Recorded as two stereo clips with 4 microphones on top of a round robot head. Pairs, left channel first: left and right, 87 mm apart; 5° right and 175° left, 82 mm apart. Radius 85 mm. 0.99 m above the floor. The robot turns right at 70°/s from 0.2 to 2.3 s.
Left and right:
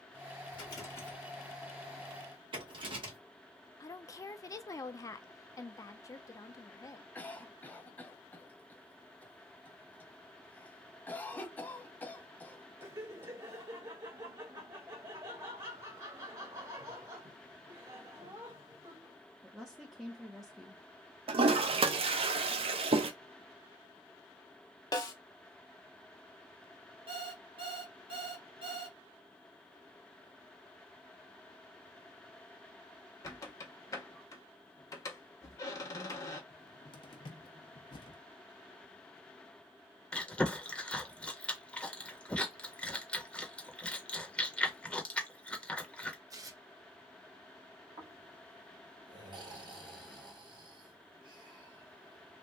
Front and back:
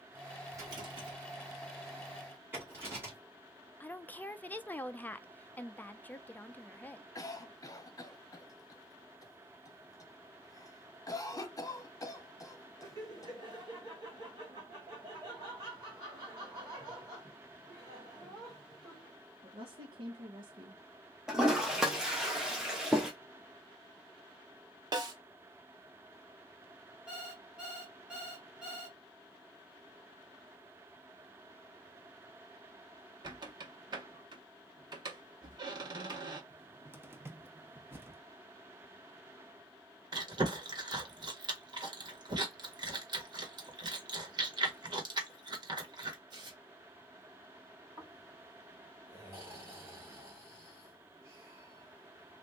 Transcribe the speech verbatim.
I don't care if it is my old hat. And Bab jerked it onto her head. But Leslie came to the rescue.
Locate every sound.
0.5 s a rattle: 120° left, 1.7 m; by 3.2 s 115° right, 1.7 m
3.8 s a woman speaking: 55° left, 0.6 m
7.2 s a cough: 25° left, 1.1 m
12.8 s laughter: 135° right, 2.5 m
19.4 s a woman speaking: 175° right, 1.0 m
21.3 s a toilet flushing: 100° right, 0.6 m
24.9 s a snare drum: 135° left, 1.1 m
27.1 s an alarm clock: 105° right, 1.1 m
33.2 s a squeak: 140° left, 1.0 m
36.5 s a cupboard door: 115° left, 0.6 m
40.1 s chewing: 165° left, 1.4 m
46.3 s tearing paper: 140° right, 1.0 m
48.0 s snoring: 120° right, 1.7 m